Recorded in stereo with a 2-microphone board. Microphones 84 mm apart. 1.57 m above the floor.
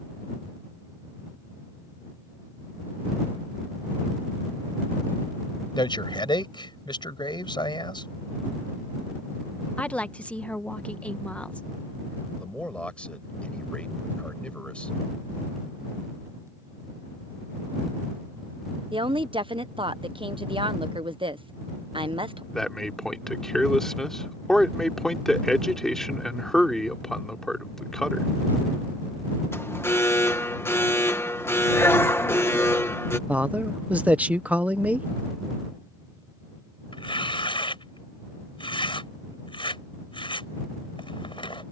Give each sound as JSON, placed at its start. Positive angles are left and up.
{"t": 5.8, "sound": "a man speaking", "side_deg": 65}
{"t": 9.8, "sound": "a woman speaking", "side_deg": 15}
{"t": 12.4, "sound": "a man speaking", "side_deg": 15}
{"t": 18.9, "sound": "a woman speaking", "side_deg": -85}
{"t": 22.5, "sound": "a man speaking", "side_deg": 5}
{"t": 29.5, "sound": "an alarm", "side_deg": 30}
{"t": 33.3, "sound": "a man speaking", "side_deg": -15}
{"t": 36.9, "sound": "tearing paper", "side_deg": 80}